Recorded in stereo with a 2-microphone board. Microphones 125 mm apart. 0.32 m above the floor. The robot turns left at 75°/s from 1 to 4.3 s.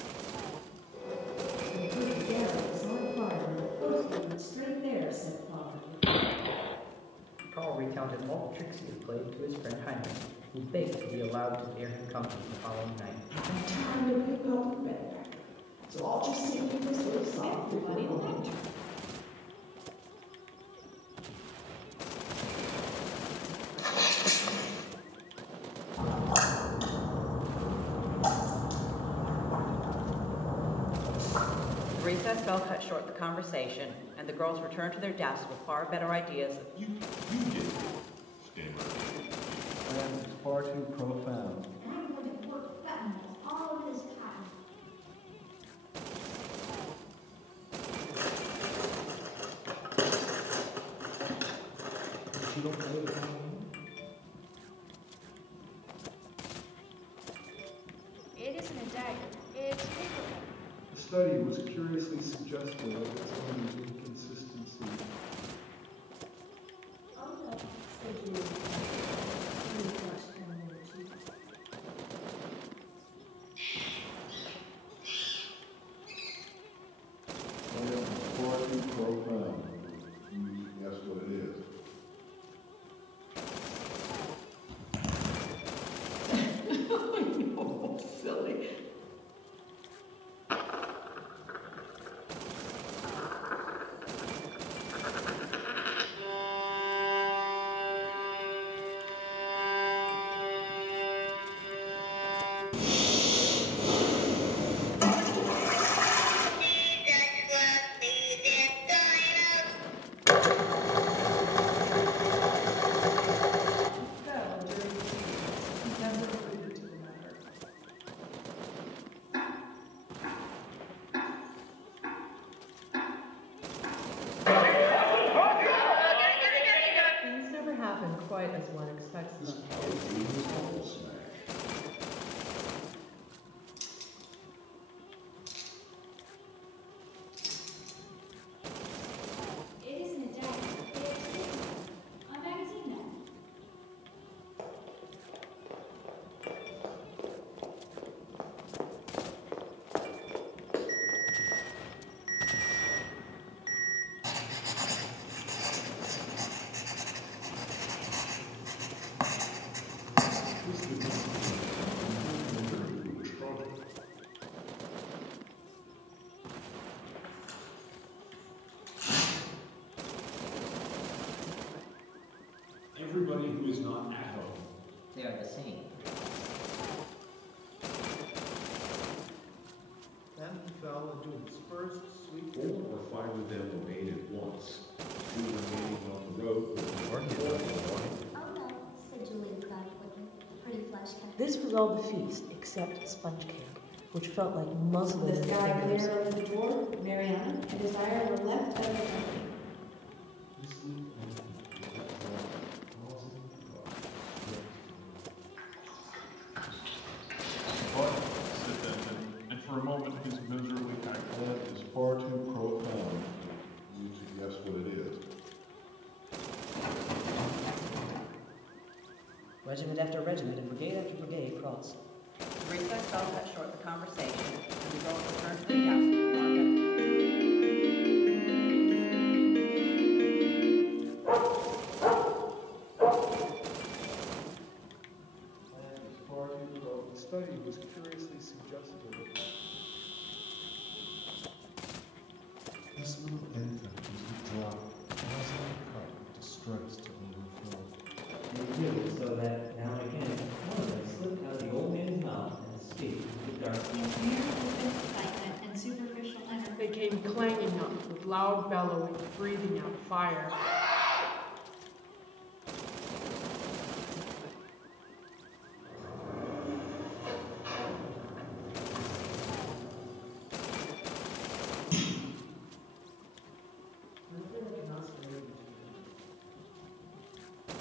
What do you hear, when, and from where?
1.7 s a woman speaking: 110° left, 2.5 m; by 5.9 s 85° right, 2.5 m
6.0 s a gunshot: 60° left (ahead or behind), 0.8 m
7.5 s a man speaking: 15° right (ahead or behind), 1.4 m
13.3 s a woman speaking: 35° left (ahead or behind), 5 m
17.4 s a woman speaking: 70° right (ahead or behind), 3 m
23.8 s a sneeze: 30° left (ahead or behind), 1.1 m
26.0 s a splash: 45° left (ahead or behind), 3 m
32.0 s a woman speaking: 10° left (ahead or behind), 1.0 m
36.8 s a man speaking: 65° left (ahead or behind), 2 m
39.9 s a man speaking: 15° left (ahead or behind), 1.6 m
41.8 s a woman speaking: 75° right (ahead or behind), 5 m
48.1 s a drawer: 20° right (ahead or behind), 1.0 m
52.4 s a man speaking: 35° left (ahead or behind), 3 m
58.4 s a woman speaking: centre (ahead or behind), 1.1 m
60.9 s a man speaking: 15° left (ahead or behind), 3 m
67.2 s a woman speaking: 60° right (ahead or behind), 4.5 m
73.6 s a bird: 80° right, 6 m
77.7 s a man speaking: 45° right (ahead or behind), 6 m
84.7 s a zipper: 45° right (ahead or behind), 1.5 m
86.3 s a giggle: 50° left (ahead or behind), 2 m
90.5 s a dropped coin: 15° left (ahead or behind), 0.9 m
96.2 s a violin: 50° right (ahead or behind), 1.8 m
102.7 s breathing: 50° right (ahead or behind), 3 m
105.0 s a toilet flushing: 20° left (ahead or behind), 1.1 m
106.6 s singing: 75° right (ahead or behind), 0.7 m
110.3 s a drill: 25° left (ahead or behind), 0.6 m
114.0 s a woman speaking: 30° left (ahead or behind), 2.5 m
119.3 s ticking: 30° right (ahead or behind), 2.5 m
124.5 s a shout: 30° left (ahead or behind), 1.1 m
127.2 s a woman speaking: 15° right (ahead or behind), 1.0 m
129.4 s a man speaking: 75° right (ahead or behind), 5 m
133.8 s keys jangling: 70° right (ahead or behind), 2 m
139.8 s a woman speaking: 55° right (ahead or behind), 4.5 m
144.6 s running footsteps: 85° right, 3 m; by 151.6 s 25° left (ahead or behind), 2 m
150.9 s a ringtone: 35° right (ahead or behind), 1.3 m
154.2 s writing: 30° right (ahead or behind), 1.0 m
160.6 s a man speaking: 30° left (ahead or behind), 4 m
167.2 s tearing paper: 20° left (ahead or behind), 3.5 m
172.9 s a man speaking: 50° right (ahead or behind), 3 m
175.2 s a man speaking: 10° left (ahead or behind), 2.5 m
180.4 s a man speaking: 15° left (ahead or behind), 1.4 m
182.6 s a man speaking: 5° left (ahead or behind), 4 m
186.9 s a man speaking: 5° left (ahead or behind), 1.4 m
188.3 s a woman speaking: 40° left (ahead or behind), 2.5 m
191.4 s a woman speaking: 25° right (ahead or behind), 1.0 m
195.2 s a woman speaking: 60° right (ahead or behind), 2.5 m
200.6 s a man speaking: 55° left (ahead or behind), 3.5 m
205.6 s dripping: 10° right (ahead or behind), 5 m
207.9 s a man speaking: 45° left (ahead or behind), 1.7 m
211.3 s a man speaking: 50° right (ahead or behind), 1.6 m
216.8 s a rattle: 40° left (ahead or behind), 1.4 m
219.7 s a man speaking: 40° right (ahead or behind), 1.2 m
222.6 s a woman speaking: 10° right (ahead or behind), 1.6 m
225.7 s a piano: 35° left (ahead or behind), 2.5 m
231.2 s a dog barking: centre (ahead or behind), 6 m
235.7 s a man speaking: 50° left (ahead or behind), 2 m
237.1 s a man speaking: 25° left (ahead or behind), 1.1 m
239.3 s a bell: 10° right (ahead or behind), 2.5 m
243.0 s a man speaking: 35° left (ahead or behind), 1.1 m
248.5 s a man speaking: 20° right (ahead or behind), 3 m
253.9 s a woman speaking: 65° left (ahead or behind), 2.5 m
256.8 s a woman speaking: 10° right (ahead or behind), 1.2 m
260.5 s a scream: 35° right (ahead or behind), 2.5 m
265.9 s a sliding door: 15° right (ahead or behind), 1.1 m
271.9 s a clunk: 15° right (ahead or behind), 3.5 m
274.3 s a man speaking: 65° right (ahead or behind), 3.5 m